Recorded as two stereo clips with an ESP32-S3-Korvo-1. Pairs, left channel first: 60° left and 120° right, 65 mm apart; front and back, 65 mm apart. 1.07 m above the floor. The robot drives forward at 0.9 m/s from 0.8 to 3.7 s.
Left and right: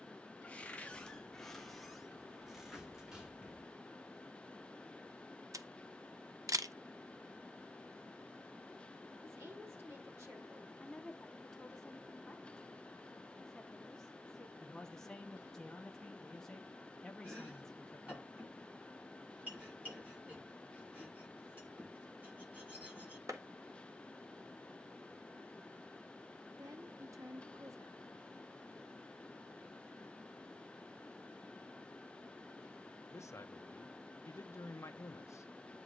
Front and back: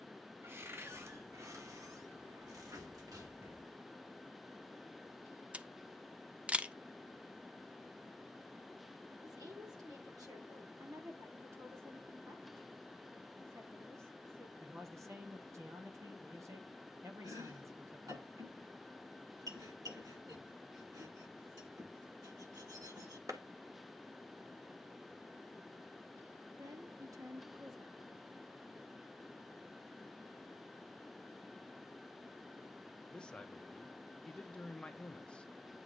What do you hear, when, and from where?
0.4 s a cupboard door: 130° left, 1.5 m; by 3.8 s 160° left, 4 m
5.5 s a camera shutter: 115° right, 0.6 m
9.2 s a woman speaking: 165° right, 4.5 m
10.8 s a woman speaking: 140° left, 2.5 m
14.6 s a man speaking: 140° left, 1.3 m
17.2 s chopping: 170° left, 7 m
23.3 s a clap: 150° right, 1.5 m
26.6 s a woman speaking: 155° right, 1.5 m
33.1 s a man speaking: 70° left, 1.0 m